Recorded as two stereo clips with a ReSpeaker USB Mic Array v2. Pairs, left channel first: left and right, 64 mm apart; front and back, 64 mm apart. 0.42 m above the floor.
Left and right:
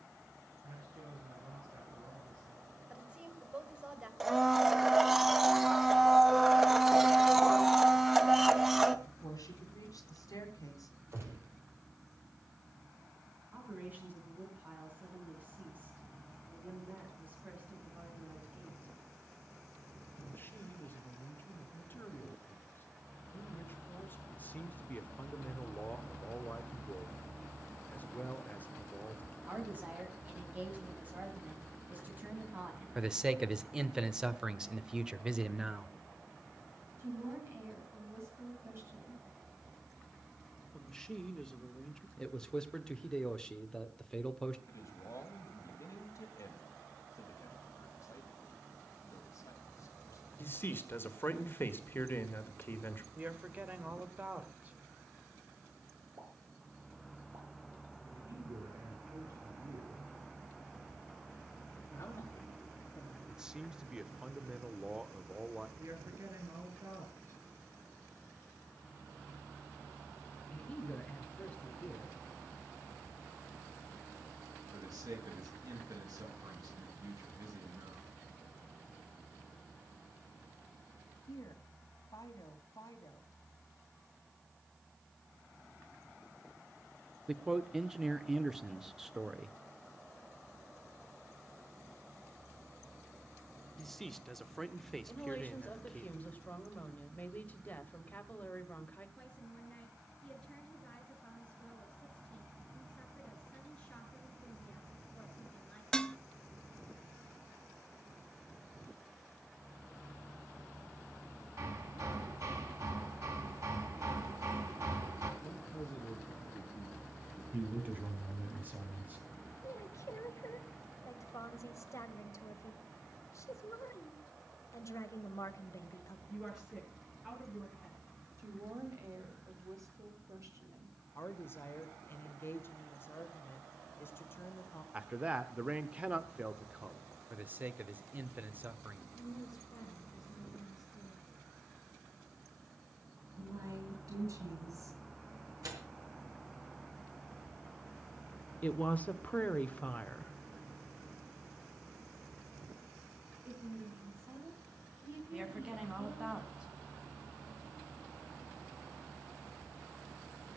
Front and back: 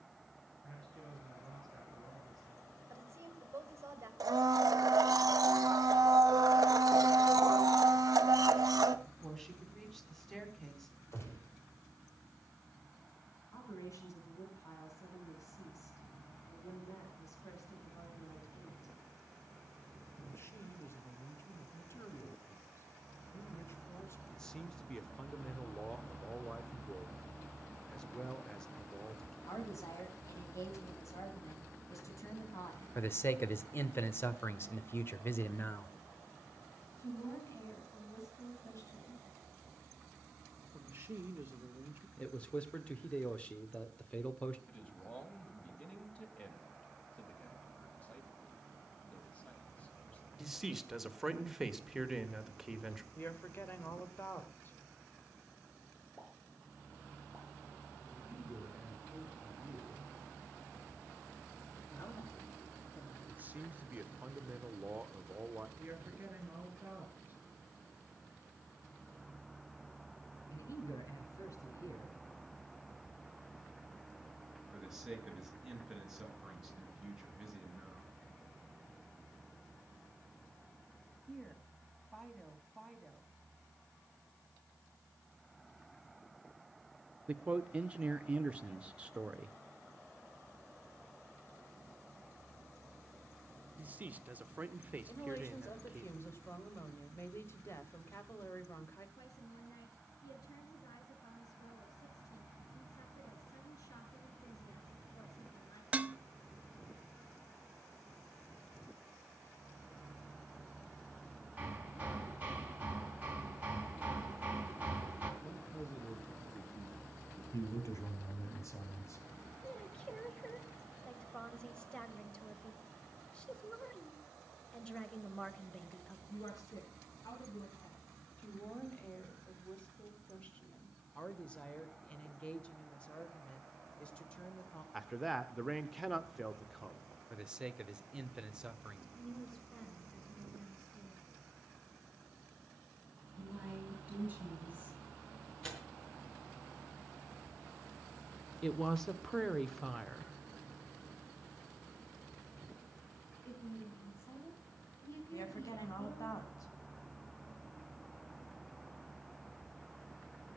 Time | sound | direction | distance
0.6 | a man speaking | 80° right | 6 m
2.9 | a woman speaking | 160° right | 2 m
4.2 | a blender | 175° right | 0.9 m
9.1 | a woman speaking | 85° left | 3 m
11.1 | a gunshot | 45° right | 4.5 m
13.5 | a woman speaking | 30° right | 5.5 m
20.2 | a man speaking | 40° left | 2.5 m
24.3 | a man speaking | 70° left | 1.0 m
29.5 | a woman speaking | 30° right | 3.5 m
33.0 | a man speaking | 20° right | 1.1 m
37.0 | a woman speaking | 45° right | 7.5 m
40.7 | a man speaking | 165° left | 1.2 m
42.2 | a man speaking | 30° left | 1.3 m
44.7 | a man speaking | 65° left | 3 m
50.4 | a man speaking | 100° left | 1.7 m
53.1 | a woman speaking | 40° right | 1.9 m
56.2 | a pop | 75° right | 3.5 m
58.0 | a man speaking | 105° right | 7.5 m
61.9 | a man speaking | 40° left | 5 m
63.3 | a man speaking | 160° right | 0.9 m
65.8 | a woman speaking | 125° right | 6 m
70.5 | a man speaking | 20° left | 5 m
74.7 | a man speaking | 100° right | 4.5 m
81.3 | a woman speaking | 80° left | 2.5 m
87.3 | a man speaking | 160° right | 0.8 m
93.8 | a man speaking | 170° left | 1.0 m
95.1 | a woman speaking | 30° left | 2 m
99.2 | a woman speaking | 15° left | 5.5 m
105.9 | dishes clattering | 150° left | 0.6 m
111.6 | hammering | 115° right | 3 m
115.4 | a man speaking | 40° left | 4.5 m
117.5 | a man speaking | 30° right | 3.5 m
119.6 | a woman speaking | 70° left | 1.9 m
126.3 | a woman speaking | 10° right | 5 m
128.4 | a woman speaking | 65° right | 2.5 m
131.2 | a woman speaking | 65° left | 1.7 m
134.9 | a man speaking | 90° right | 0.7 m
137.3 | a man speaking | 115° right | 0.9 m
139.2 | a woman speaking | 80° left | 4.5 m
143.4 | a woman speaking | 115° right | 8.5 m
145.6 | tearing paper | 80° right | 5 m
148.6 | a woman speaking | 75° left | 0.9 m
153.4 | a woman speaking | 40° right | 3.5 m
155.3 | a woman speaking | 15° right | 3.5 m